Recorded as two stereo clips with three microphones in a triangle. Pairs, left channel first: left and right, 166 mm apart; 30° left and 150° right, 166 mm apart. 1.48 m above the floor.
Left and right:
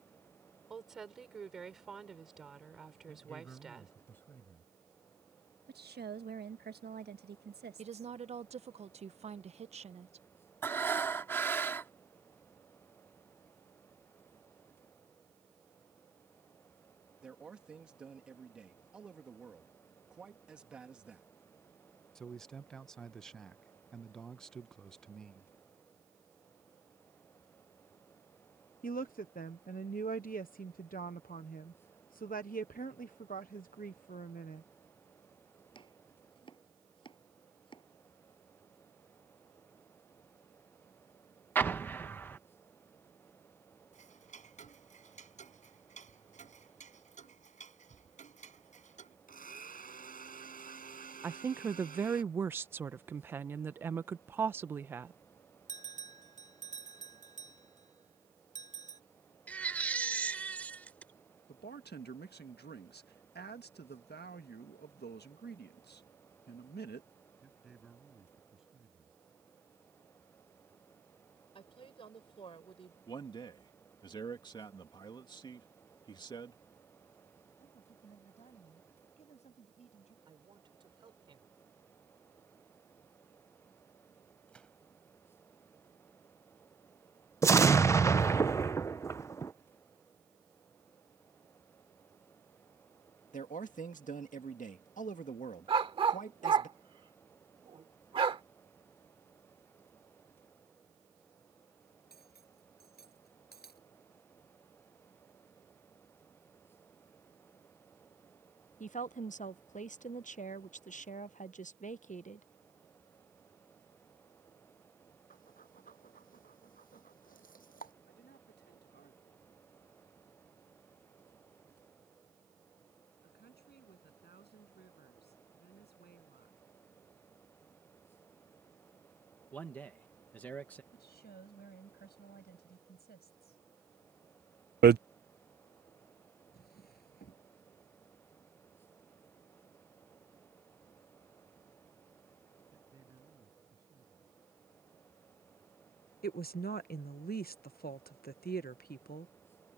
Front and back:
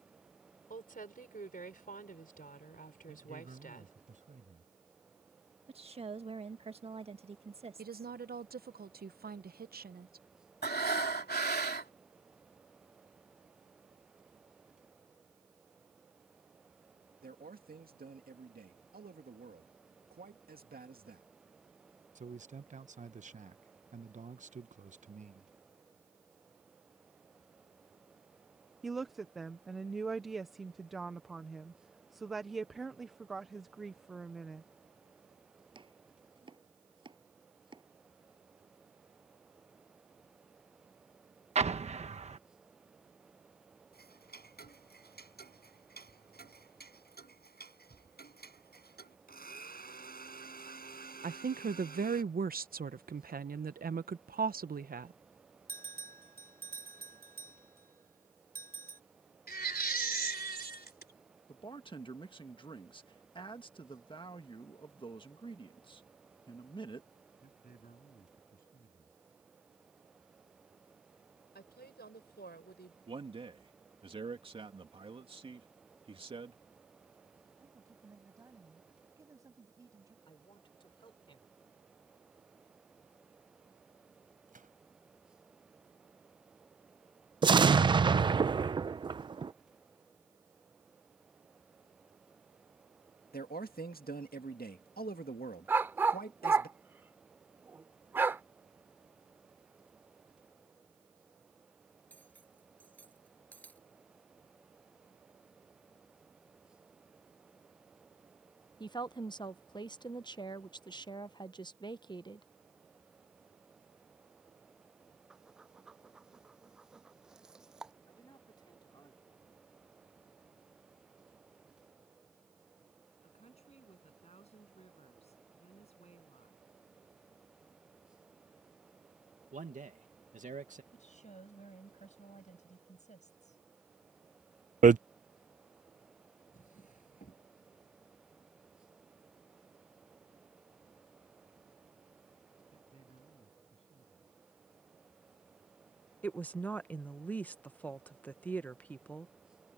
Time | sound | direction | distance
0.7 | a woman speaking | 5° right | ?
3.1 | a man speaking | 170° left | ?
5.7 | a woman speaking | 95° right | ?
7.8 | a woman speaking | 140° right | ?
10.6 | breathing | 15° left | ?
17.2 | a man speaking | 175° right | ?
22.1 | a man speaking | 175° left | ?
28.8 | a woman speaking | 120° left | ?
35.8 | chopping | 150° left | ?
41.5 | an explosion | 165° left | ?
43.9 | ticking | 45° left | ?
49.3 | a blender | 55° left | ?
51.2 | a woman speaking | 165° right | ?
55.7 | a bell | 130° right | ?
59.5 | a baby crying | 10° left | ?
61.5 | a man speaking | 90° left | ?
67.4 | a man speaking | straight ahead | ?
71.5 | a woman speaking | 35° left | ?
73.1 | a man speaking | 155° left | ?
77.6 | a man speaking | 140° left | ?
80.2 | a man speaking | 30° right | ?
84.5 | a gunshot | 175° left | ?
87.4 | an explosion | 160° left | ?
93.3 | a man speaking | 50° left | ?
95.7 | a dog barking | 85° right | ?
102.1 | cutlery clinking | 110° left | ?
108.8 | a woman speaking | 80° left | ?
115.3 | breathing | 125° left | ?
118.1 | a man speaking | 95° left | ?
123.2 | a woman speaking | 80° left | ?
129.5 | a man speaking | 170° left | ?
130.9 | a woman speaking | 75° left | ?
134.8 | hammering | 110° right | ?
136.5 | a drawer | 70° left | ?
142.7 | a man speaking | 20° right | ?
146.2 | a woman speaking | 110° left | ?